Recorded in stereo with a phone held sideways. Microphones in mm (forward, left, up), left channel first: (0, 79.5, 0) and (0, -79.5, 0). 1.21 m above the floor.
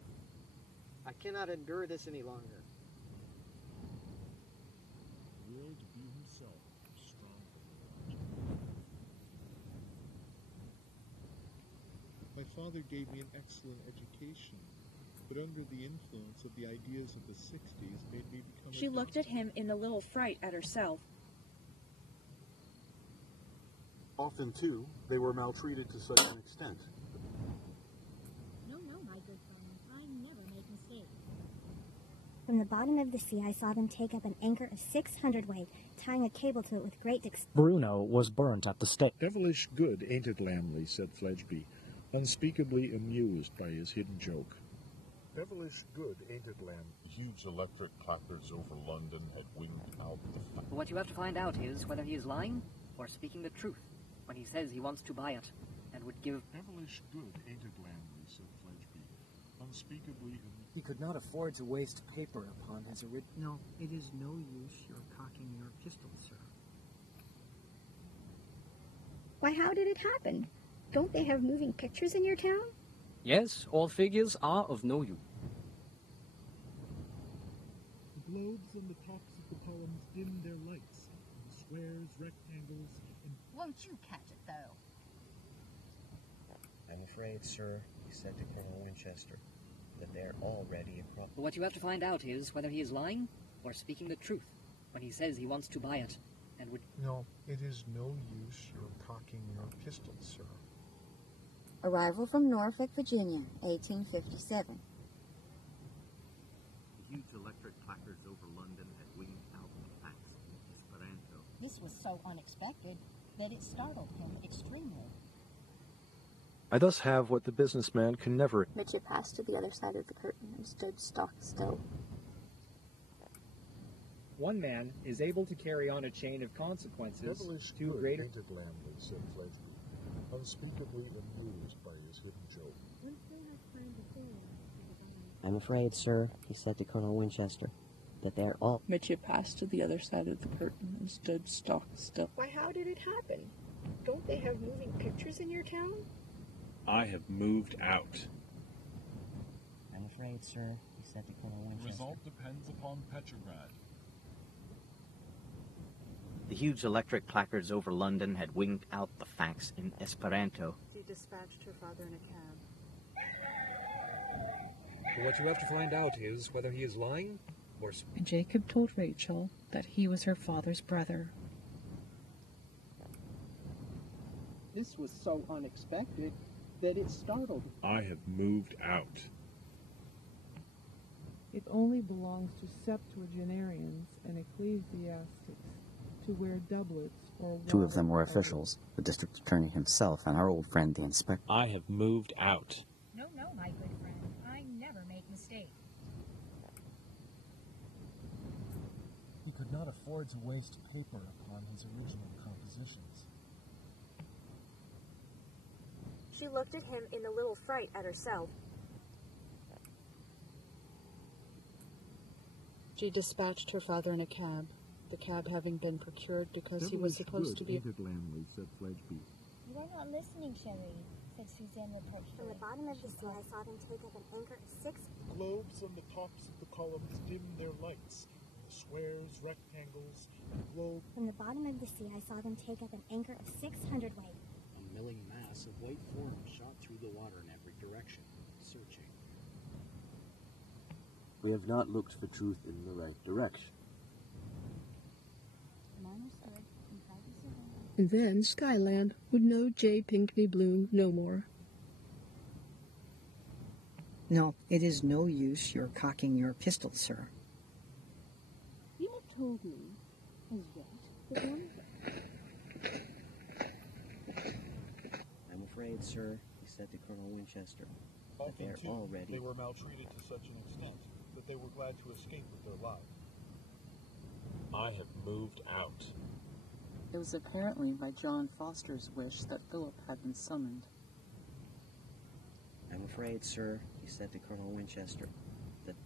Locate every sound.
1.1 s a man speaking: 10° right (ahead or behind)
5.4 s a man speaking: 45° right (ahead or behind)
12.4 s a man speaking: 45° left (ahead or behind)
18.7 s a woman speaking: 65° left (ahead or behind)
24.2 s a man speaking: 25° left (ahead or behind)
26.2 s a clap: 30° left (ahead or behind)
28.6 s a woman speaking: 30° right (ahead or behind)
32.5 s a woman speaking: 50° left (ahead or behind)
37.5 s a man speaking: 30° left (ahead or behind)
39.2 s a man speaking: 80° left
45.4 s a man speaking: 20° left (ahead or behind)
47.0 s a man speaking: 40° left (ahead or behind)
50.7 s a man speaking: 10° left (ahead or behind)
56.5 s a man speaking: 5° left (ahead or behind)
60.8 s a man speaking: 25° right (ahead or behind)
63.4 s a man speaking: 10° left (ahead or behind)
69.4 s a woman speaking: 65° left (ahead or behind)
73.2 s a man speaking: 5° left (ahead or behind)
78.2 s a man speaking: 70° left (ahead or behind)
83.5 s a woman speaking: 5° left (ahead or behind)
86.9 s a man speaking: 75° left (ahead or behind)
91.4 s a man speaking: 65° left (ahead or behind)
97.0 s a man speaking: 5° left (ahead or behind)
101.8 s a woman speaking: 25° left (ahead or behind)
107.0 s a man speaking: 15° left (ahead or behind)
111.6 s a woman speaking: 35° left (ahead or behind)
116.7 s a man speaking: 10° right (ahead or behind)
118.8 s a woman speaking: 25° right (ahead or behind)
124.4 s a man speaking: 70° right (ahead or behind)
127.2 s a man speaking: 30° right (ahead or behind)
133.0 s a woman speaking: 60° right (ahead or behind)
135.4 s a man speaking: 35° left (ahead or behind)
138.9 s a woman speaking: 60° right (ahead or behind)
142.4 s a woman speaking: 60° right (ahead or behind)
146.9 s a man speaking: 75° left (ahead or behind)
149.9 s a man speaking: 50° right (ahead or behind)
151.8 s a man speaking: 5° left (ahead or behind)
156.5 s a man speaking: 10° right (ahead or behind)
160.9 s a woman speaking: 15° right (ahead or behind)
163.2 s a dog barking: 45° right (ahead or behind)
165.2 s a man speaking: 80° right
168.2 s a woman speaking: 70° left (ahead or behind)
174.7 s a woman speaking: 45° right (ahead or behind)
177.8 s a man speaking: 75° right (ahead or behind)
181.5 s a woman speaking: 85° left
187.7 s a man speaking: 20° right (ahead or behind)
191.5 s a man speaking: 40° right (ahead or behind)
193.1 s a woman speaking: 80° right
199.4 s a man speaking: 30° left (ahead or behind)
206.3 s a woman speaking: 20° left (ahead or behind)
213.0 s a woman speaking: 40° right (ahead or behind)
216.8 s a man speaking: 15° left (ahead or behind)
219.7 s a woman speaking: 40° right (ahead or behind)
222.4 s a woman speaking: 20° right (ahead or behind)
225.2 s a man speaking: 50° left (ahead or behind)
231.2 s a woman speaking: 50° right (ahead or behind)
234.8 s a man speaking: 65° left (ahead or behind)
241.4 s a man speaking: 30° left (ahead or behind)
246.0 s a woman speaking: 25° right (ahead or behind)
248.0 s a woman speaking: 85° left
254.3 s a man speaking: 80° right
259.0 s a woman speaking: 45° left (ahead or behind)
261.4 s footsteps: 75° right (ahead or behind); by 265.2 s 85° right
265.5 s a man speaking: 70° left (ahead or behind)
268.4 s a man speaking: 45° left (ahead or behind)
274.7 s a man speaking: 35° left (ahead or behind)
277.1 s a woman speaking: 25° left (ahead or behind)
282.9 s a man speaking: 80° right